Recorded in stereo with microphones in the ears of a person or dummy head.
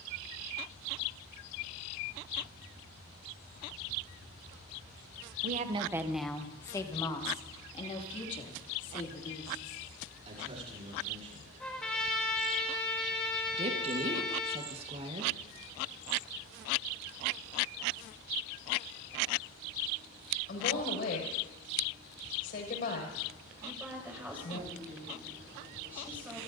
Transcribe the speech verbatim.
We have no bed now, save the moss, and no future, save the beasts. I trust in your attention. Dipti, said the squire. I'm going away. Say goodbye. Goodbye at the house. No. She's sorry.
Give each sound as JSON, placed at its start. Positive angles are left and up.
{"t": 5.4, "sound": "a woman speaking", "side_deg": -50, "distance_m": 0.8}
{"t": 10.2, "sound": "a man speaking", "side_deg": -35, "distance_m": 9.0}
{"t": 11.6, "sound": "a trumpet", "side_deg": 5, "distance_m": 1.6}
{"t": 13.6, "sound": "a woman speaking", "side_deg": -30, "distance_m": 1.5}
{"t": 20.5, "sound": "a woman speaking", "side_deg": 50, "distance_m": 6.0}
{"t": 23.6, "sound": "a woman speaking", "side_deg": -10, "distance_m": 4.0}